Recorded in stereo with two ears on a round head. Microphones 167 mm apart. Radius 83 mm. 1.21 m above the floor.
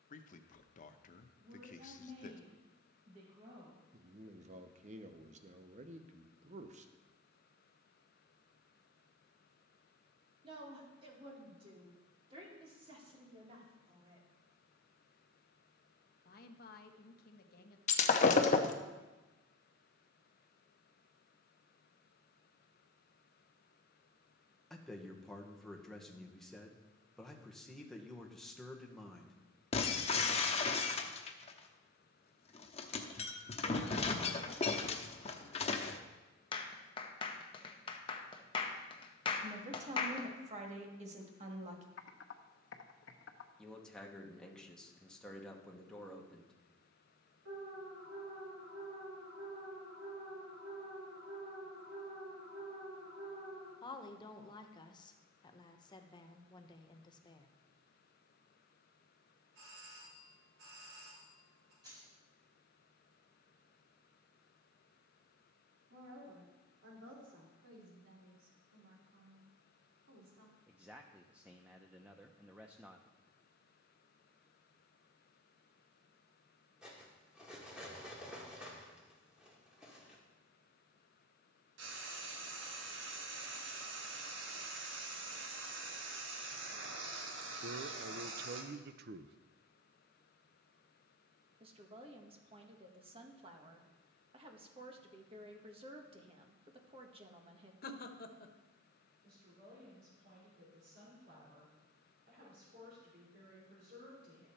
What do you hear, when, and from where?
0.1 s a man speaking: 40° left (ahead or behind), 0.7 m
1.4 s a woman speaking: 35° right (ahead or behind), 1.7 m
3.9 s a man speaking: 40° right (ahead or behind), 0.8 m
10.4 s a woman speaking: 30° right (ahead or behind), 2.5 m
16.2 s a woman speaking: 50° left (ahead or behind), 1.1 m
17.9 s breaking glass: 40° left (ahead or behind), 0.8 m
24.7 s a man speaking: centre (ahead or behind), 1.3 m
29.7 s breaking glass: 30° left (ahead or behind), 0.9 m
36.5 s a clap: 25° left (ahead or behind), 0.9 m
39.4 s a woman speaking: 35° right (ahead or behind), 1.6 m
42.0 s typing on a keyboard: 70° left (ahead or behind), 0.9 m
43.6 s a man speaking: 5° left (ahead or behind), 1.3 m
47.5 s an alarm: 65° right (ahead or behind), 4 m
53.8 s a woman speaking: 25° left (ahead or behind), 0.9 m
59.5 s a doorbell: 70° right (ahead or behind), 5.5 m
61.8 s keys jangling: 20° right (ahead or behind), 6 m
65.9 s a woman speaking: 70° right (ahead or behind), 3.5 m
67.6 s a woman speaking: 75° right (ahead or behind), 3 m
70.7 s a man speaking: 5° right (ahead or behind), 0.6 m
76.8 s cutlery clinking: 5° right (ahead or behind), 2 m
81.8 s frying: 65° right (ahead or behind), 1.5 m
87.6 s a man speaking: 55° right (ahead or behind), 0.5 m
91.6 s a woman speaking: 30° right (ahead or behind), 1.3 m
97.8 s laughter: 50° left (ahead or behind), 1.0 m
99.2 s a woman speaking: 50° right (ahead or behind), 4 m